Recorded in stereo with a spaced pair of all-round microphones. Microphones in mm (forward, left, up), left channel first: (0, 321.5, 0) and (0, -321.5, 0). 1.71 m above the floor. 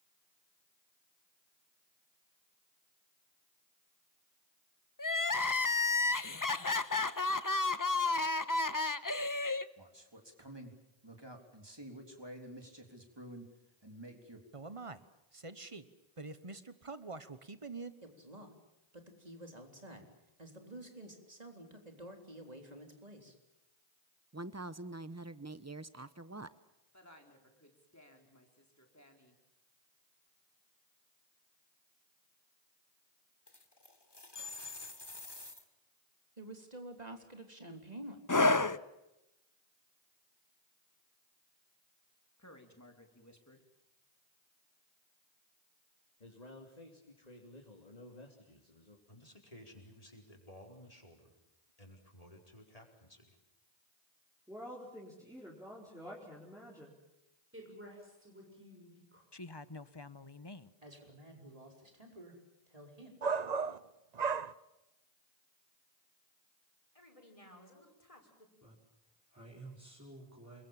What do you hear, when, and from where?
5.0 s crying: 30° left (ahead or behind), 0.9 m
9.8 s a man speaking: 40° right (ahead or behind), 4 m
14.5 s a man speaking: 50° right (ahead or behind), 1.3 m
18.0 s a woman speaking: 80° right, 4 m
24.3 s a woman speaking: 25° right (ahead or behind), 0.8 m
26.9 s a woman speaking: 25° left (ahead or behind), 4 m
33.5 s a dropped coin: 35° left (ahead or behind), 2 m
36.4 s a woman speaking: 85° right, 3.5 m
38.3 s a scream: 30° left (ahead or behind), 0.8 m
42.4 s a man speaking: 25° left (ahead or behind), 3.5 m
46.2 s a man speaking: 80° left, 3 m
49.1 s a man speaking: 65° left (ahead or behind), 5 m
54.5 s a woman speaking: 5° right (ahead or behind), 4 m
57.5 s a woman speaking: 20° right (ahead or behind), 6.5 m
59.3 s a woman speaking: 35° left (ahead or behind), 1.1 m
60.8 s a man speaking: 65° right (ahead or behind), 5.5 m
63.2 s a shout: 75° right (ahead or behind), 1.0 m
67.0 s a woman speaking: 55° left (ahead or behind), 5.5 m
68.6 s a man speaking: 25° right (ahead or behind), 5 m